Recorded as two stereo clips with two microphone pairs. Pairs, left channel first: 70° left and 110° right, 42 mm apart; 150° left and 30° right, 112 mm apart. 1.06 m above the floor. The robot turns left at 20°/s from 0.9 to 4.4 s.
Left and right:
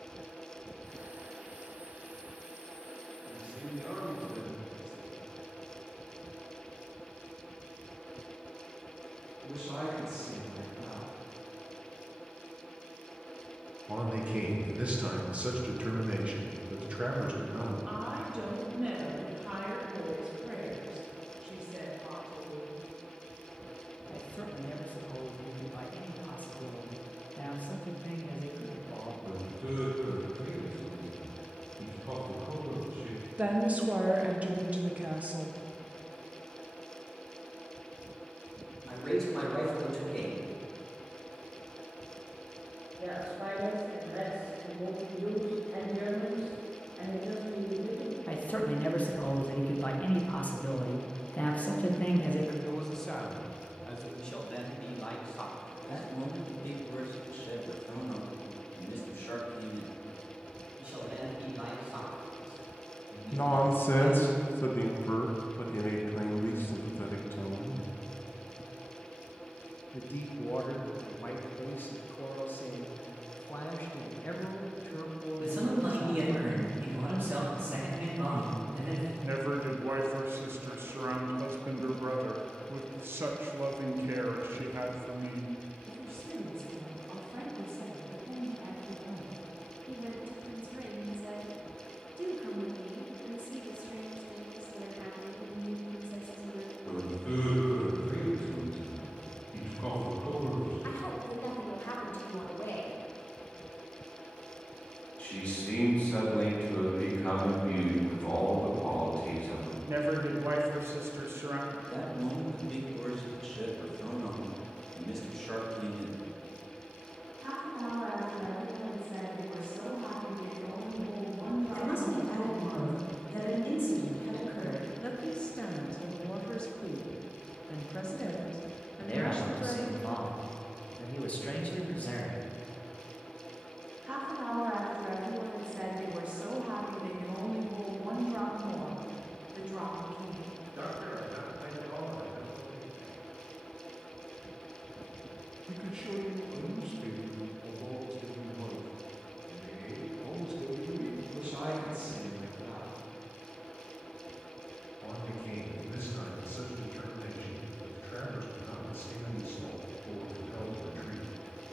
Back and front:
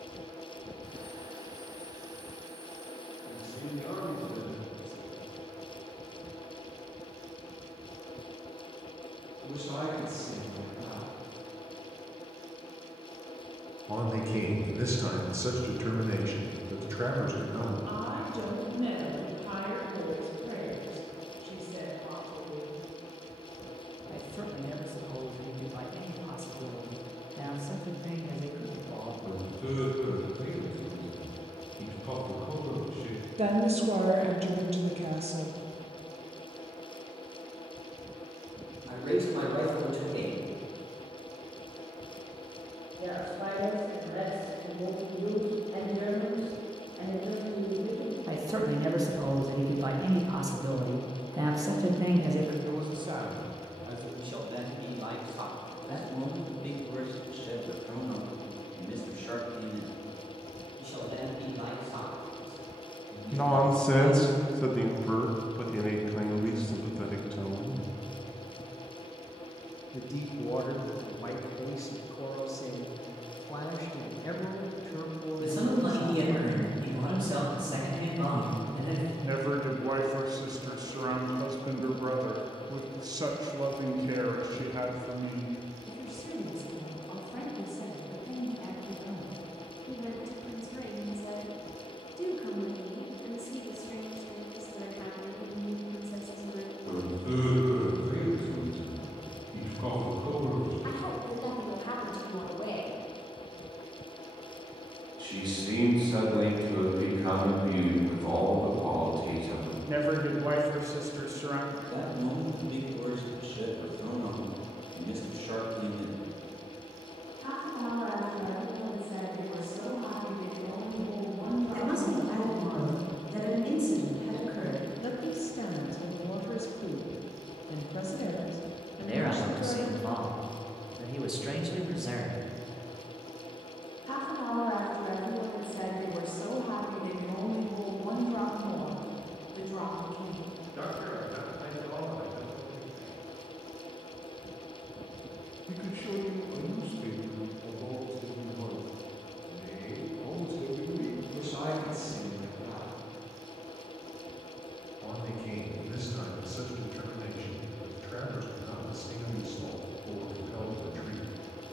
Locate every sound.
3.2 s a man speaking: 145° right, 1.4 m; by 5.2 s 165° right, 1.4 m
9.4 s a woman speaking: 20° right, 1.9 m
13.9 s a man speaking: 75° right, 0.7 m
17.9 s a woman speaking: 40° right, 1.3 m
24.1 s a man speaking: 35° left, 0.8 m
29.2 s a man speaking: 120° right, 1.0 m
33.4 s a woman speaking: 50° right, 0.7 m
38.9 s a man speaking: 5° right, 1.8 m
43.0 s a woman speaking: 70° right, 1.3 m
48.3 s a man speaking: 25° left, 0.7 m
52.6 s a man speaking: straight ahead, 0.7 m
54.2 s a man speaking: 5° left, 0.9 m
55.7 s a man speaking: 70° left, 1.4 m
60.8 s a man speaking: 50° right, 2.0 m
63.3 s a man speaking: 70° left, 0.6 m
69.9 s a man speaking: 95° left, 0.6 m
75.4 s a man speaking: 75° right, 1.8 m
79.2 s a man speaking: 85° right, 0.6 m
85.9 s a woman speaking: 120° right, 1.3 m
89.9 s a woman speaking: 150° right, 0.8 m
96.8 s a man speaking: 20° left, 1.5 m
100.8 s a woman speaking: 105° left, 1.0 m
105.2 s a man speaking: 20° left, 1.5 m
109.9 s a man speaking: 95° right, 0.8 m
111.7 s a man speaking: 10° right, 1.2 m
117.4 s a woman speaking: 75° right, 1.8 m
121.7 s a woman speaking: 50° left, 2.0 m
125.0 s a woman speaking: 135° left, 0.6 m
129.1 s a man speaking: 55° left, 0.8 m
134.1 s a woman speaking: 165° right, 1.0 m
140.7 s a man speaking: 125° right, 1.8 m
145.7 s a man speaking: 165° right, 0.7 m
151.3 s a woman speaking: 75° right, 0.8 m
155.0 s a man speaking: 60° left, 1.7 m